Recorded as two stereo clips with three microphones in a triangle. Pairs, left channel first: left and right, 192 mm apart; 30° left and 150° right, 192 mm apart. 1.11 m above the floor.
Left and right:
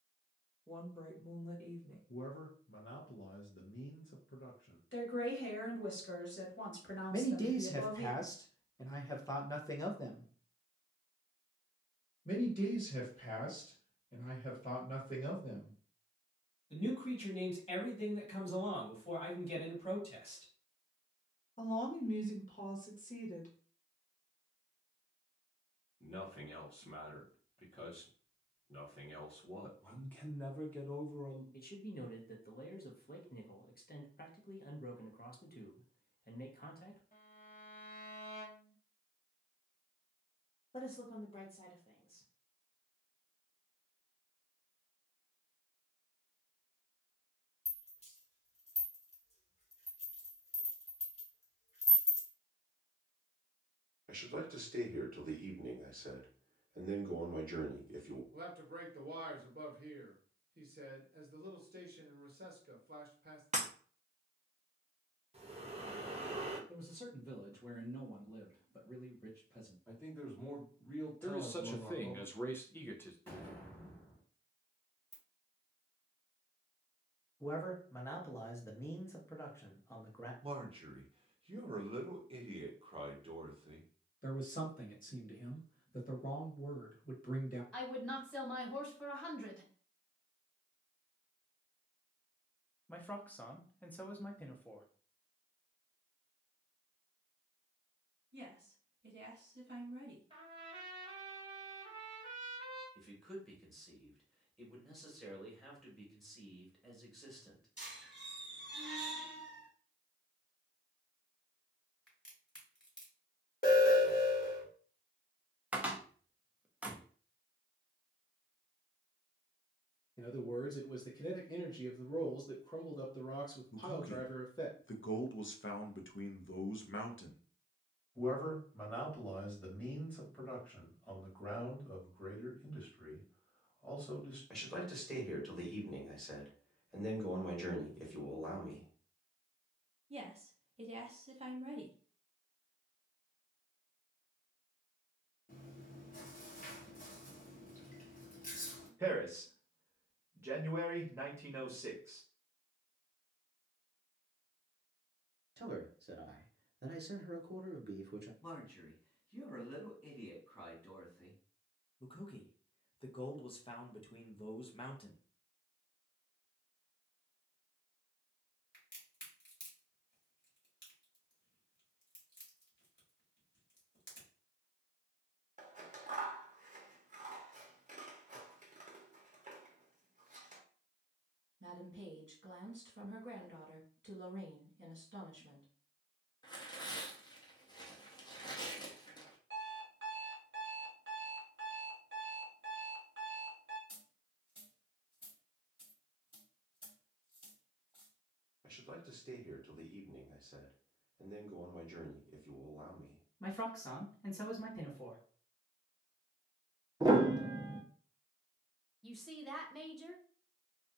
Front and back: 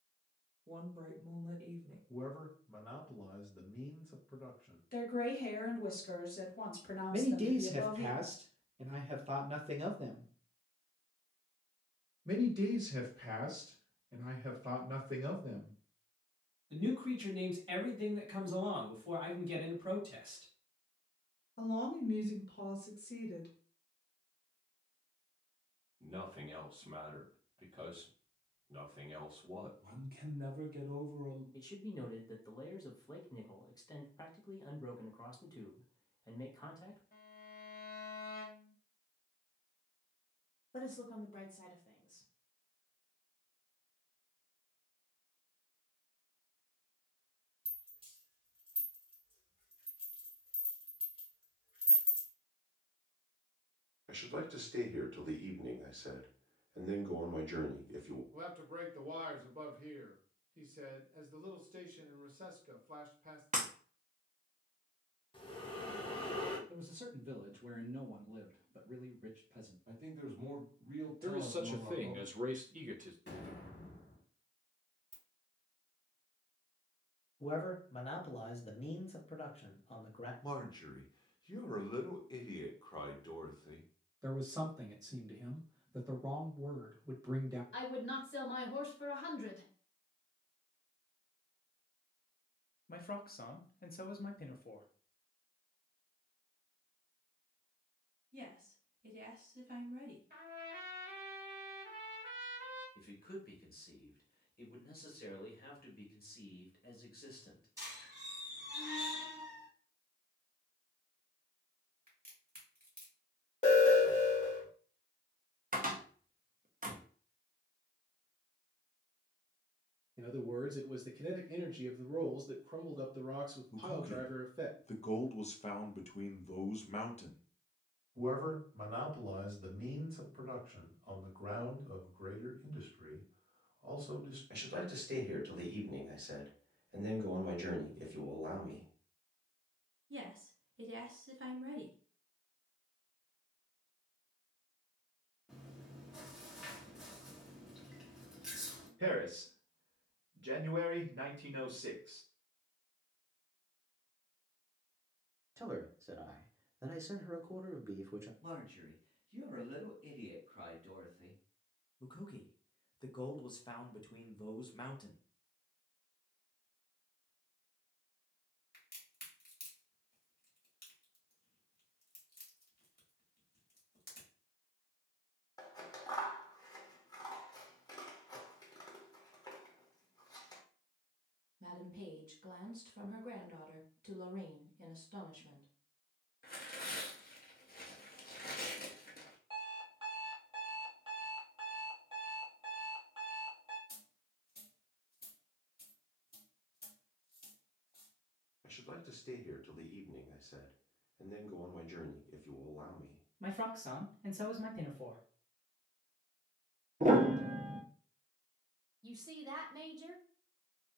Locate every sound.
0.7 s a woman speaking: 175° left, 0.7 m; by 2.0 s 125° left, 1.0 m
2.1 s a man speaking: 110° left, 0.5 m
4.9 s a woman speaking: 70° left, 1.1 m
7.1 s a man speaking: 160° left, 0.7 m
12.2 s a man speaking: 150° left, 1.1 m
16.7 s a man speaking: 150° left, 1.3 m
21.6 s a woman speaking: 50° left, 0.8 m
26.0 s a man speaking: 150° left, 0.8 m
29.8 s a man speaking: 170° left, 1.0 m
31.5 s a man speaking: 95° left, 0.7 m
37.1 s a violin: 55° left, 0.6 m
40.7 s a woman speaking: 50° left, 0.6 m
47.6 s a rattle: 150° left, 1.0 m
54.1 s a man speaking: 135° right, 1.0 m
58.3 s a man speaking: 115° right, 1.0 m
63.5 s breaking glass: 125° right, 0.5 m
65.3 s breathing: 35° right, 0.6 m
66.7 s a man speaking: 165° left, 0.7 m
69.9 s a man speaking: 175° left, 1.1 m
71.2 s a man speaking: 170° left, 0.6 m
73.3 s an explosion: 10° left, 1.1 m
75.1 s a ringtone: 160° left, 1.4 m
77.4 s a man speaking: 30° left, 0.7 m
80.4 s a man speaking: 35° right, 0.7 m
84.2 s a man speaking: 140° left, 1.0 m
87.7 s a woman speaking: straight ahead, 1.1 m
92.9 s a man speaking: 10° left, 0.5 m
98.3 s a woman speaking: 115° right, 1.5 m
100.3 s a trumpet: 150° right, 1.3 m
103.0 s a man speaking: straight ahead, 1.0 m
107.8 s a squeak: 140° left, 1.3 m
112.1 s a crack: 175° left, 1.6 m
113.6 s an alarm: 70° left, 1.1 m
115.7 s a cupboard door: 170° right, 0.6 m
120.2 s a man speaking: 150° left, 0.7 m
123.7 s a man speaking: 85° left, 0.5 m
128.2 s a man speaking: 170° left, 1.5 m
134.5 s a man speaking: straight behind, 1.3 m
140.1 s a woman speaking: 150° right, 0.8 m
145.5 s chewing: 125° left, 0.8 m
149.0 s a man speaking: 170° right, 1.1 m
155.6 s a man speaking: 75° right, 0.6 m
158.4 s a man speaking: 170° left, 1.7 m
162.0 s a man speaking: 70° left, 0.5 m
168.7 s a crack: 70° left, 1.0 m
175.6 s scissors: 45° right, 0.6 m
181.6 s a woman speaking: 115° right, 1.3 m
186.4 s tearing paper: 30° left, 0.6 m
189.5 s an alarm clock: 85° right, 0.8 m
193.9 s a dropped coin: 10° right, 1.1 m
198.6 s a man speaking: 25° right, 0.6 m
203.4 s a man speaking: 165° left, 1.5 m
207.0 s a piano: 150° right, 0.5 m
209.0 s a woman speaking: 175° left, 0.6 m